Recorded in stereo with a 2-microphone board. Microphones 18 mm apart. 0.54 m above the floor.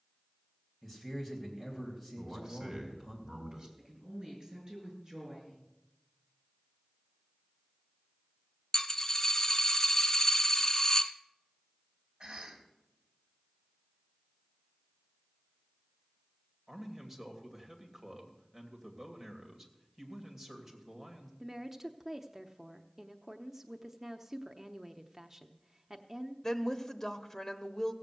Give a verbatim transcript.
His fears had been ever since growing upon me. I can only accept it with joy. Arming himself with a heavy club and with a bow and arrows, he went in search of the lion. The marriage took place, therefore, in accordance with this now superannuated fashion, at N. Then with the doctrine and the will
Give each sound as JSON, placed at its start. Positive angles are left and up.
{"t": 0.8, "sound": "a man speaking", "side_deg": -5, "distance_m": 4.0}
{"t": 2.2, "sound": "a man speaking", "side_deg": -40, "distance_m": 3.5}
{"t": 3.8, "sound": "a woman speaking", "side_deg": -40, "distance_m": 8.0}
{"t": 8.7, "sound": "a dropped coin", "side_deg": 25, "distance_m": 0.6}
{"t": 12.2, "sound": "a cough", "side_deg": -45, "distance_m": 3.5}
{"t": 16.7, "sound": "a man speaking", "side_deg": -20, "distance_m": 2.5}
{"t": 21.4, "sound": "a woman speaking", "side_deg": -15, "distance_m": 0.7}
{"t": 26.4, "sound": "a woman speaking", "side_deg": 20, "distance_m": 1.0}